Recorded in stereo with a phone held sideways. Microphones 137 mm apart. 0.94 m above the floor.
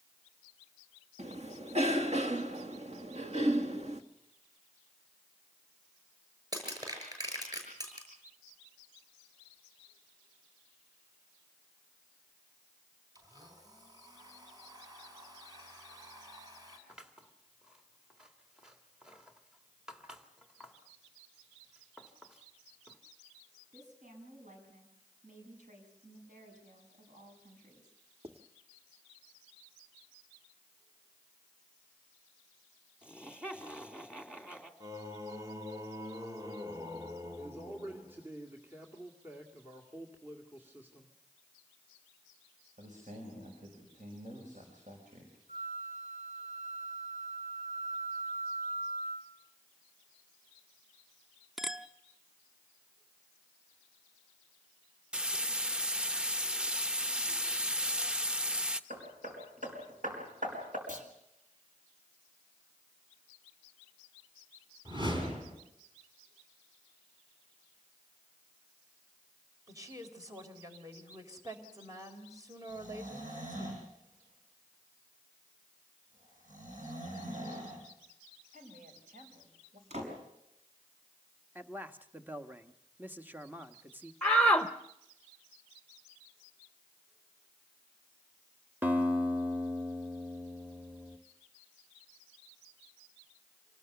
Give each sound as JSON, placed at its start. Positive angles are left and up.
{"t": 1.2, "sound": "a cough", "side_deg": -55, "distance_m": 1.9}
{"t": 6.5, "sound": "crushing", "side_deg": -30, "distance_m": 7.0}
{"t": 13.2, "sound": "a blender", "side_deg": -30, "distance_m": 5.5}
{"t": 16.9, "sound": "scissors", "side_deg": -5, "distance_m": 2.0}
{"t": 23.7, "sound": "a woman speaking", "side_deg": -70, "distance_m": 7.5}
{"t": 28.2, "sound": "writing", "side_deg": -45, "distance_m": 1.5}
{"t": 33.0, "sound": "laughter", "side_deg": -5, "distance_m": 3.0}
{"t": 34.8, "sound": "singing", "side_deg": -25, "distance_m": 1.3}
{"t": 37.4, "sound": "a man speaking", "side_deg": -15, "distance_m": 2.0}
{"t": 42.8, "sound": "a man speaking", "side_deg": -75, "distance_m": 5.5}
{"t": 45.5, "sound": "a flute", "side_deg": -75, "distance_m": 2.0}
{"t": 51.6, "sound": "a clink", "side_deg": 0, "distance_m": 0.8}
{"t": 55.1, "sound": "frying", "side_deg": -5, "distance_m": 0.8}
{"t": 58.9, "sound": "hammering", "side_deg": -75, "distance_m": 4.5}
{"t": 60.9, "sound": "a clunk", "side_deg": -75, "distance_m": 3.0}
{"t": 64.8, "sound": "a whoosh", "side_deg": -35, "distance_m": 4.5}
{"t": 69.7, "sound": "a woman speaking", "side_deg": -25, "distance_m": 4.0}
{"t": 72.7, "sound": "snoring", "side_deg": -75, "distance_m": 8.5}
{"t": 78.5, "sound": "a woman speaking", "side_deg": -75, "distance_m": 5.0}
{"t": 79.9, "sound": "a door slam", "side_deg": -55, "distance_m": 6.5}
{"t": 81.5, "sound": "a man speaking", "side_deg": -15, "distance_m": 1.2}
{"t": 84.2, "sound": "a shout", "side_deg": 10, "distance_m": 0.8}
{"t": 88.8, "sound": "a guitar", "side_deg": -15, "distance_m": 1.4}